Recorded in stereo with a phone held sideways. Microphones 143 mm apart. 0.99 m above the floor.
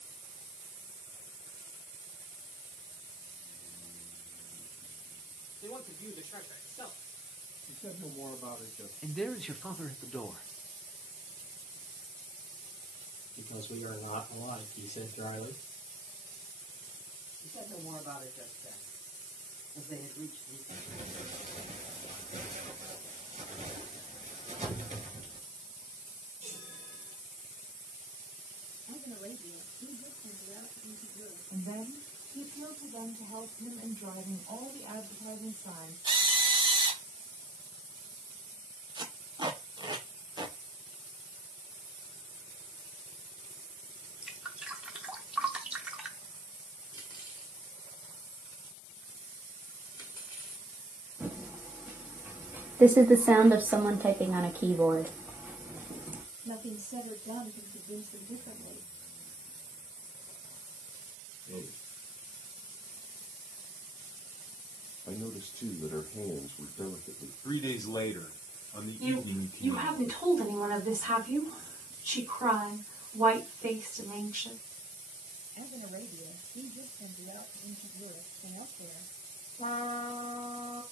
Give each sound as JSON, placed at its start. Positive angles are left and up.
{"t": 5.6, "sound": "a man speaking", "side_deg": 35, "distance_m": 1.2}
{"t": 7.7, "sound": "a man speaking", "side_deg": 0, "distance_m": 1.0}
{"t": 9.0, "sound": "a man speaking", "side_deg": 5, "distance_m": 0.5}
{"t": 13.4, "sound": "a man speaking", "side_deg": 50, "distance_m": 1.1}
{"t": 17.4, "sound": "a man speaking", "side_deg": -35, "distance_m": 2.5}
{"t": 20.7, "sound": "crumpling", "side_deg": -55, "distance_m": 1.6}
{"t": 26.4, "sound": "a chime", "side_deg": -50, "distance_m": 1.8}
{"t": 28.9, "sound": "a woman speaking", "side_deg": -40, "distance_m": 2.0}
{"t": 31.5, "sound": "a woman speaking", "side_deg": -30, "distance_m": 1.8}
{"t": 36.0, "sound": "a drill", "side_deg": -35, "distance_m": 0.7}
{"t": 39.0, "sound": "tape being pulled", "side_deg": -30, "distance_m": 0.5}
{"t": 44.2, "sound": "dripping", "side_deg": -5, "distance_m": 0.6}
{"t": 46.9, "sound": "cutlery clinking", "side_deg": 30, "distance_m": 1.2}
{"t": 51.2, "sound": "typing on a keyboard", "side_deg": -10, "distance_m": 0.6}
{"t": 56.5, "sound": "a woman speaking", "side_deg": -50, "distance_m": 2.0}
{"t": 61.5, "sound": "a man speaking", "side_deg": -15, "distance_m": 2.5}
{"t": 65.1, "sound": "a man speaking", "side_deg": 20, "distance_m": 0.7}
{"t": 67.5, "sound": "a man speaking", "side_deg": 25, "distance_m": 0.7}
{"t": 69.0, "sound": "a woman speaking", "side_deg": -20, "distance_m": 3.0}
{"t": 75.6, "sound": "a woman speaking", "side_deg": -60, "distance_m": 0.7}
{"t": 79.6, "sound": "a trumpet", "side_deg": 40, "distance_m": 0.9}